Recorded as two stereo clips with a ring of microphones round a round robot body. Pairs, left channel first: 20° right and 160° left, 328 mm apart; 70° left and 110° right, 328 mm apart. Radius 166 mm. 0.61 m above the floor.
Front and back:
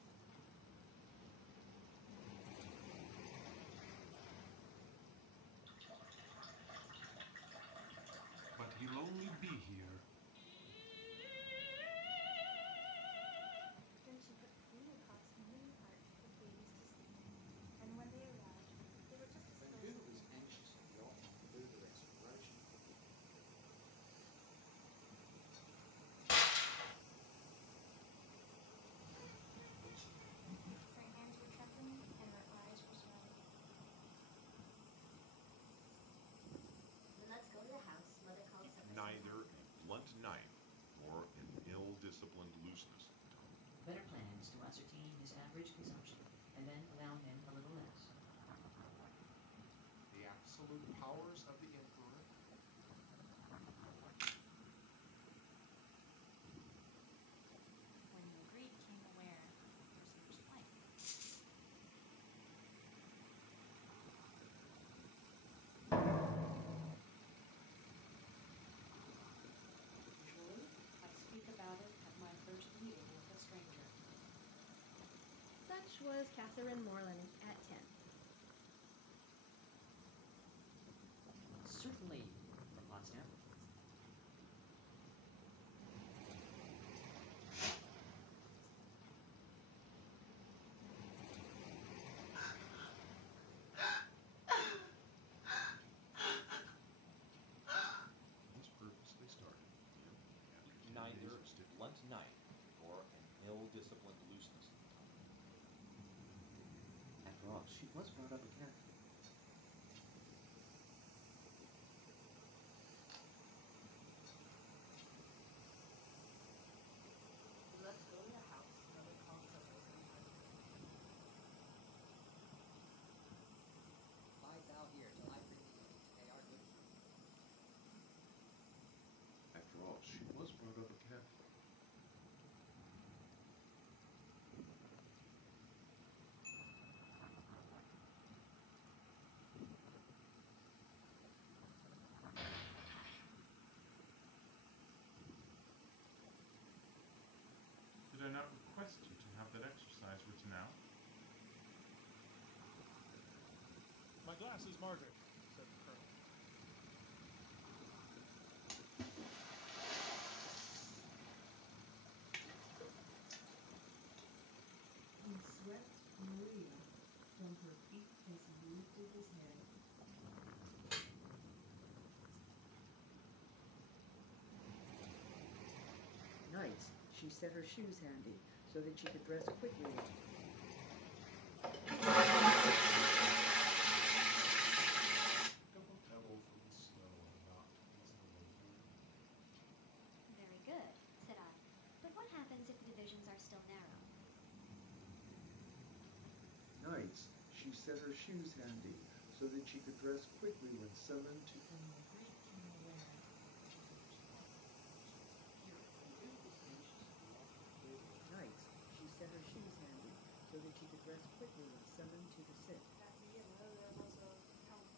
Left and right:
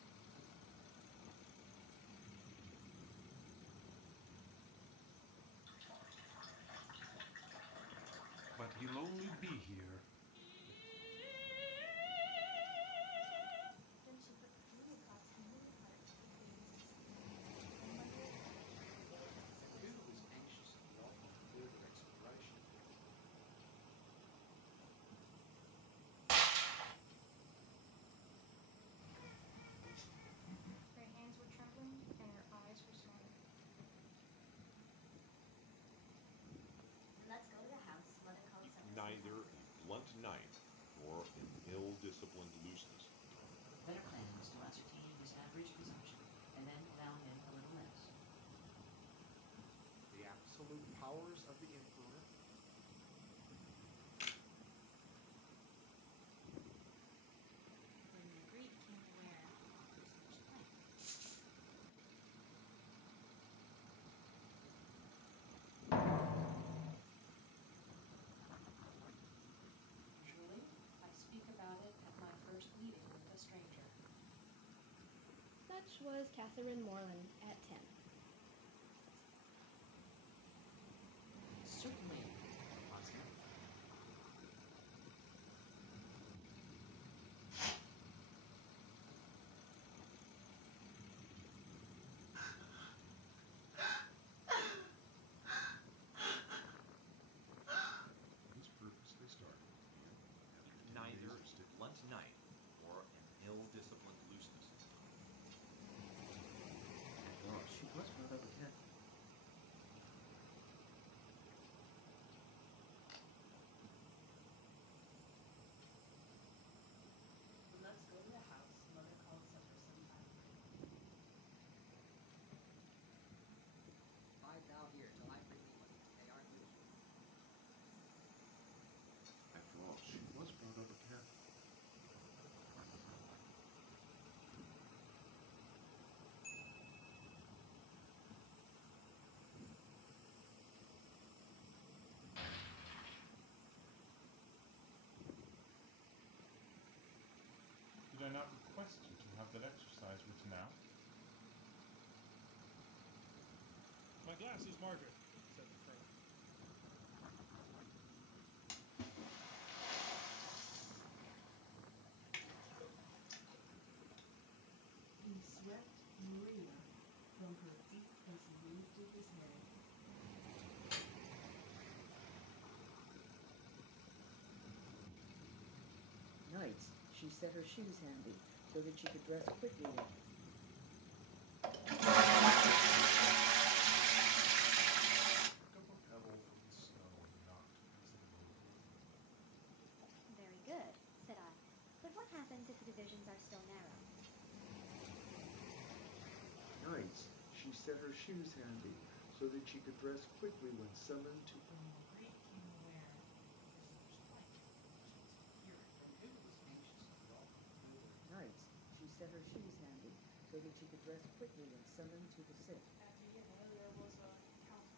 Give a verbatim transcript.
But he'll only be here. Google is anxious to offer further exploration. Her hands were trembling and her eyes were startled. Then let's go to the house Mother called supper. Neither blunt knife nor an ill-disciplined looseness. The better plan was to ascertain his average consumption and then allow him a little less. The absolute powers of the Emperor. When Marguerite became aware of Cosima's plight, usually, I speak about it at my first meeting with a stranger. Such was Catherine Morland at ten. Certainly, mademoiselle. For this purpose they started, and after ten Neither days of stiff blunt knife or an ill-disciplined looseness. After all, she was brought up attentive. Let's go to the house Mother called supper some time ago. Bide thou here till I bring thee money to pay our good food. After all, she was brought up a Catholic. Did I not request you to have that exercise written out? My glasses, Margaret, said the colonel. He swept Maria from her feet as he lifted his hand. Nights, she set her shoes handy so that she could dress quickly in. Pick up a pebble from the snow and knock against the lower divisions. Very good, said I. But what happens if the divisions are still narrow? Nights, she set her shoes handy so that she could dress quickly when summoned to... When Marguerite became aware of Cosima's plight, she was furious. Benguiba was anxious to offer further... Nights, she set her shoes handy so that she could dress quickly when summoned to the sick. That being well, mademoiselle, count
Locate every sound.
5.7 s a running tap: 85° left, 3 m
8.6 s a man speaking: 160° left, 1.0 m
10.3 s singing: 35° left, 1.3 m
14.1 s a woman speaking: 70° left, 1.8 m
19.6 s a man speaking: 80° left, 2 m
26.3 s a gunshot: 80° right, 1.1 m
29.0 s a bird: 100° left, 3.5 m
30.9 s a woman speaking: 25° right, 2.5 m
37.2 s a woman speaking: 85° left, 4.5 m
38.6 s a man speaking: 135° left, 0.8 m
43.8 s a man speaking: 80° left, 3 m
50.1 s a man speaking: 30° right, 1.4 m
53.8 s a camera shutter: 135° left, 0.6 m
58.1 s a woman speaking: 55° right, 1.3 m
61.0 s a dropped coin: 40° right, 1.7 m
65.9 s a door slam: 60° left, 1.9 m
70.1 s a woman speaking: 105° right, 1.8 m
75.7 s a woman speaking: 55° right, 0.6 m
81.7 s a man speaking: 65° left, 1.6 m
87.5 s a whoosh: 45° left, 3 m
92.3 s crying: 30° right, 2 m
98.5 s a man speaking: 160° right, 1.0 m
100.7 s a man speaking: 130° right, 1.0 m
107.2 s a man speaking: 85° left, 0.8 m
113.1 s a camera shutter: 110° left, 1.6 m
117.7 s a woman speaking: 75° left, 4 m
124.4 s a man speaking: 40° left, 1.3 m
129.5 s a man speaking: 70° right, 1.2 m
136.4 s a chime: 80° left, 2.5 m
142.4 s an explosion: 55° left, 3 m
148.1 s a man speaking: straight behind, 1.0 m
154.2 s a man speaking: 85° right, 0.6 m
158.7 s a splash: 65° left, 1.8 m
165.2 s a woman speaking: 95° left, 4 m
170.8 s dripping: 70° left, 4.5 m
176.5 s a woman speaking: 55° right, 0.9 m
179.1 s a toilet flushing: 115° right, 0.7 m
185.6 s a man speaking: 45° left, 3 m
190.3 s a woman speaking: 30° right, 1.3 m
196.8 s a woman speaking: 110° left, 1.2 m
201.7 s a woman speaking: 100° left, 4 m
206.0 s a man speaking: 95° left, 4.5 m
208.2 s a woman speaking: 45° right, 0.8 m
213.0 s a woman speaking: 60° left, 2.5 m